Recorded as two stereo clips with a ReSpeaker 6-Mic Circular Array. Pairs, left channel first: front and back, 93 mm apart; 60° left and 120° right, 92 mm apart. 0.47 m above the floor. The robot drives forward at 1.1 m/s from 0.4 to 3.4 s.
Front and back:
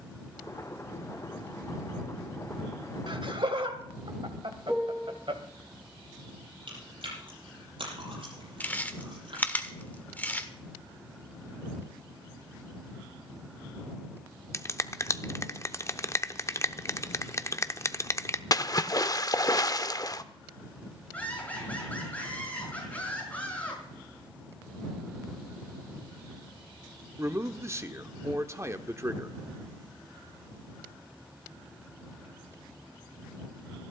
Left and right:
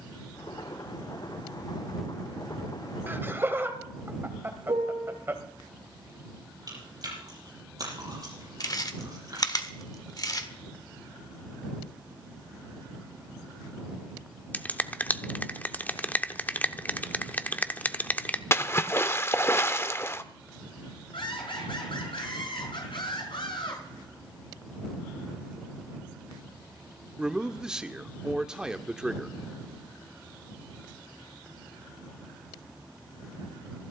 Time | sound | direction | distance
3.1 | laughter | straight behind | 2 m
4.7 | a piano | 95° right | 4 m
6.7 | chewing | 165° right | 9 m
8.6 | chewing | 65° left | 1.2 m
14.5 | a finger snap | 5° left | 0.7 m
18.5 | a splash | 15° left | 0.7 m
21.1 | laughter | 75° left | 6 m
27.2 | a man speaking | 165° left | 0.9 m